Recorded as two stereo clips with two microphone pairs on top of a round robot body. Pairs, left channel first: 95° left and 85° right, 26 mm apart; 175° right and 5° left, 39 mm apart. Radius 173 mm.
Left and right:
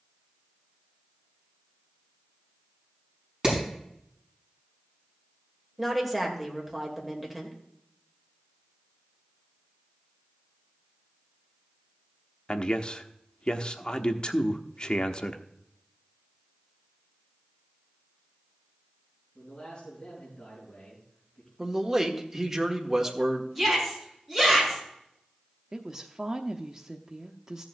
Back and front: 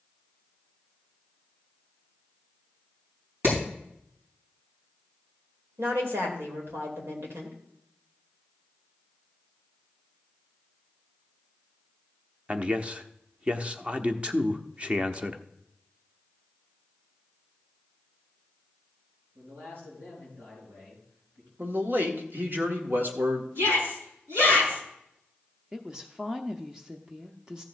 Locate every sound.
3.4 s hammering: 25° right, 5.5 m
5.8 s a woman speaking: 10° right, 2.5 m
12.5 s a man speaking: 70° left, 1.1 m
19.4 s a man speaking: 25° left, 5 m
21.6 s a man speaking: 30° right, 1.7 m
23.6 s a shout: 5° right, 6.5 m
25.7 s a woman speaking: 90° right, 1.0 m